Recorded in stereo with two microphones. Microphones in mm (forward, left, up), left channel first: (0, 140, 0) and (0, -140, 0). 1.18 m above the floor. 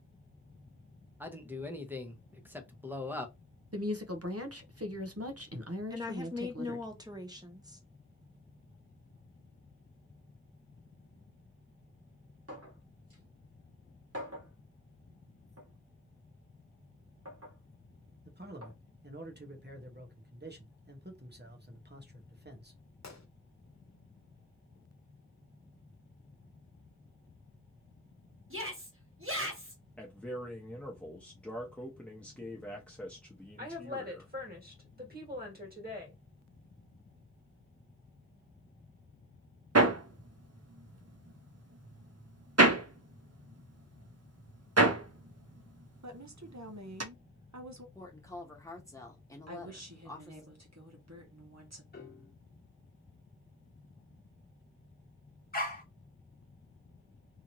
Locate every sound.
1.2 s a man speaking: 5° right (ahead or behind), 0.7 m
3.7 s a woman speaking: 55° right (ahead or behind), 0.7 m
5.9 s a woman speaking: 15° right (ahead or behind), 0.7 m
12.5 s a clink: 55° right (ahead or behind), 1.2 m
18.2 s a man speaking: 35° right (ahead or behind), 0.8 m
23.0 s a gunshot: 70° left (ahead or behind), 0.7 m
28.5 s a shout: 50° right (ahead or behind), 1.5 m
30.0 s a man speaking: 5° left (ahead or behind), 0.7 m
33.6 s a woman speaking: 35° right (ahead or behind), 1.7 m
39.8 s hammering: 60° right (ahead or behind), 0.7 m
46.0 s a woman speaking: 75° right (ahead or behind), 0.7 m
48.0 s a woman speaking: 10° left (ahead or behind), 0.9 m
49.5 s a woman speaking: 65° right (ahead or behind), 1.3 m
51.9 s a piano: 35° left (ahead or behind), 1.2 m
55.5 s a dog barking: 30° left (ahead or behind), 0.9 m